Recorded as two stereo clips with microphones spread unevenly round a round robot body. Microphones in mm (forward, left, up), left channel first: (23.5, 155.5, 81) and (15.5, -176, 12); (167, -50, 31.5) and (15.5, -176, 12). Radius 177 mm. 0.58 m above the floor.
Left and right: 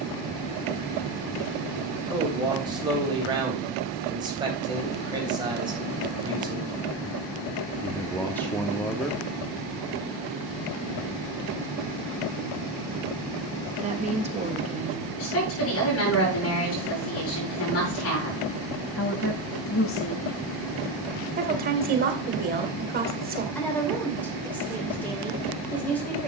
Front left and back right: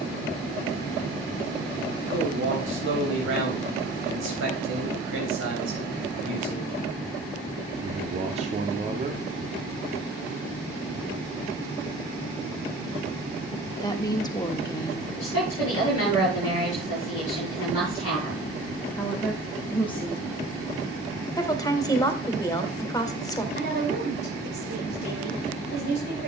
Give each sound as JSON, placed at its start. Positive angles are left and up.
{"t": 2.1, "sound": "a man speaking", "azimuth_deg": -165, "distance_m": 3.5}
{"t": 7.8, "sound": "a man speaking", "azimuth_deg": -175, "distance_m": 0.8}
{"t": 13.8, "sound": "a woman speaking", "azimuth_deg": -35, "distance_m": 1.5}
{"t": 15.2, "sound": "a woman speaking", "azimuth_deg": 140, "distance_m": 8.0}
{"t": 19.0, "sound": "a woman speaking", "azimuth_deg": 125, "distance_m": 1.2}
{"t": 21.4, "sound": "a woman speaking", "azimuth_deg": -35, "distance_m": 2.0}
{"t": 23.6, "sound": "a woman speaking", "azimuth_deg": 180, "distance_m": 2.5}